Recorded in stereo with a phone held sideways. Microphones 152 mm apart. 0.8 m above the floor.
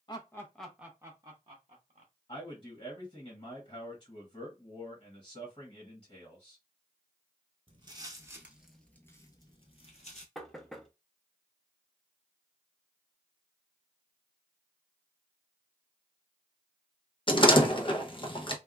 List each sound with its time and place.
0.1 s laughter: 30° left (ahead or behind), 0.7 m; by 2.1 s 50° right (ahead or behind), 1.1 m
2.3 s a man speaking: 35° left (ahead or behind), 1.6 m
7.7 s footsteps: 35° right (ahead or behind), 1.0 m; by 10.2 s 50° left (ahead or behind), 1.2 m
10.3 s knocking: centre (ahead or behind), 0.7 m
17.3 s a door slam: 35° left (ahead or behind), 0.6 m